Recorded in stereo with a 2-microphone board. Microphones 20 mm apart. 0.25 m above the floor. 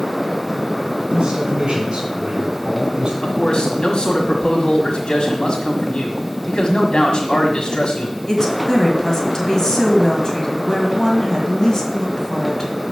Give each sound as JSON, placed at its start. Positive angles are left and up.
{"t": 1.1, "sound": "a man speaking", "side_deg": -50, "distance_m": 2.5}
{"t": 3.2, "sound": "a man speaking", "side_deg": 45, "distance_m": 1.6}
{"t": 8.3, "sound": "a woman speaking", "side_deg": 35, "distance_m": 1.9}